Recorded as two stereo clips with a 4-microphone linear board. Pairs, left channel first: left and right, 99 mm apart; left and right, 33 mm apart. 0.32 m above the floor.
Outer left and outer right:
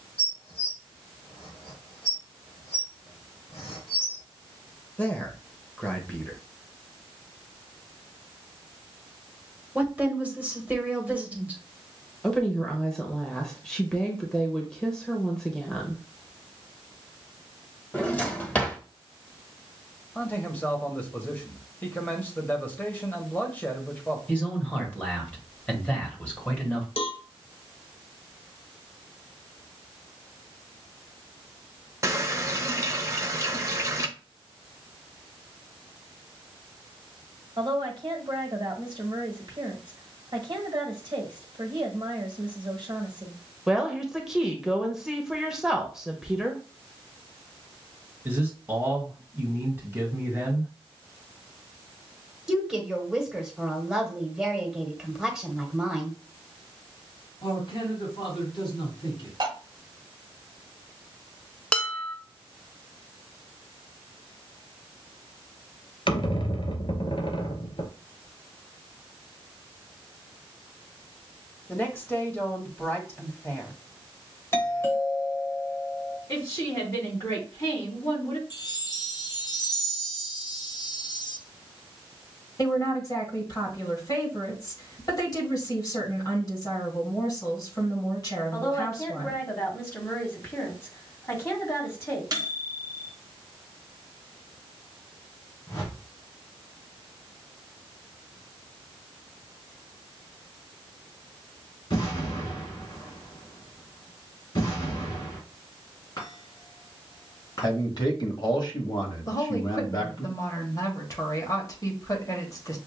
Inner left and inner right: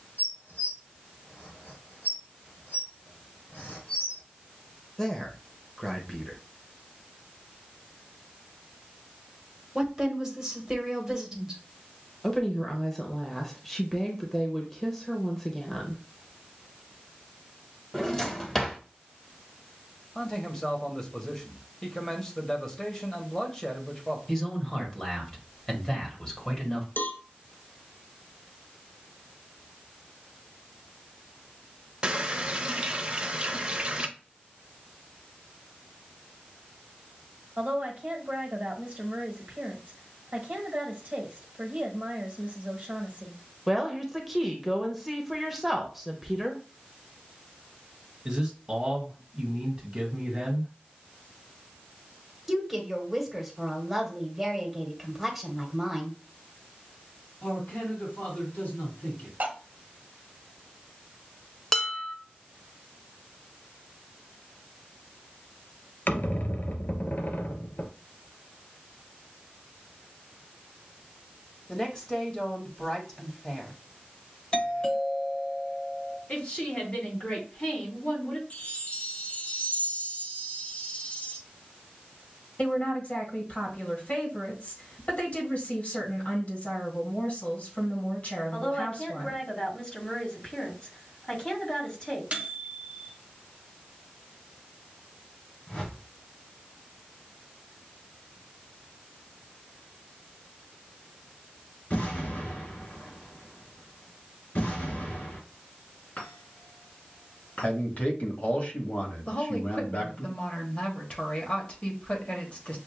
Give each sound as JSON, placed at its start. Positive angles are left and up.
{"t": 0.2, "sound": "dishes clattering", "side_deg": 70, "distance_m": 2.0}
{"t": 5.0, "sound": "a man speaking", "side_deg": 15, "distance_m": 0.9}
{"t": 9.8, "sound": "a woman speaking", "side_deg": -15, "distance_m": 1.2}
{"t": 12.2, "sound": "a woman speaking", "side_deg": 5, "distance_m": 0.9}
{"t": 17.9, "sound": "a drawer", "side_deg": 15, "distance_m": 1.1}
{"t": 20.1, "sound": "a man speaking", "side_deg": 15, "distance_m": 1.2}
{"t": 24.3, "sound": "a man speaking", "side_deg": 15, "distance_m": 1.8}
{"t": 27.0, "sound": "a cowbell", "side_deg": 70, "distance_m": 0.5}
{"t": 32.0, "sound": "a running tap", "side_deg": -30, "distance_m": 0.7}
{"t": 37.6, "sound": "a woman speaking", "side_deg": -45, "distance_m": 1.3}
{"t": 43.7, "sound": "a woman speaking", "side_deg": -5, "distance_m": 0.9}
{"t": 48.2, "sound": "a man speaking", "side_deg": -20, "distance_m": 1.6}
{"t": 52.5, "sound": "a woman speaking", "side_deg": -5, "distance_m": 1.4}
{"t": 57.4, "sound": "a man speaking", "side_deg": 55, "distance_m": 3.0}
{"t": 59.4, "sound": "cutlery clinking", "side_deg": -50, "distance_m": 1.0}
{"t": 61.7, "sound": "dishes clattering", "side_deg": 10, "distance_m": 0.8}
{"t": 66.1, "sound": "a squeak", "side_deg": 60, "distance_m": 0.7}
{"t": 71.7, "sound": "a woman speaking", "side_deg": 15, "distance_m": 1.3}
{"t": 74.5, "sound": "a doorbell", "side_deg": 25, "distance_m": 1.4}
{"t": 76.3, "sound": "a woman speaking", "side_deg": 40, "distance_m": 2.5}
{"t": 78.5, "sound": "a chime", "side_deg": 45, "distance_m": 0.9}
{"t": 82.6, "sound": "a woman speaking", "side_deg": 40, "distance_m": 1.9}
{"t": 88.5, "sound": "a woman speaking", "side_deg": 30, "distance_m": 2.5}
{"t": 92.3, "sound": "a microwave", "side_deg": -40, "distance_m": 1.1}
{"t": 95.7, "sound": "a whoosh", "side_deg": 35, "distance_m": 2.5}
{"t": 101.9, "sound": "an explosion", "side_deg": 50, "distance_m": 3.5}
{"t": 106.2, "sound": "a chime", "side_deg": 45, "distance_m": 3.5}
{"t": 107.6, "sound": "a man speaking", "side_deg": 45, "distance_m": 1.4}
{"t": 109.3, "sound": "a woman speaking", "side_deg": 35, "distance_m": 1.1}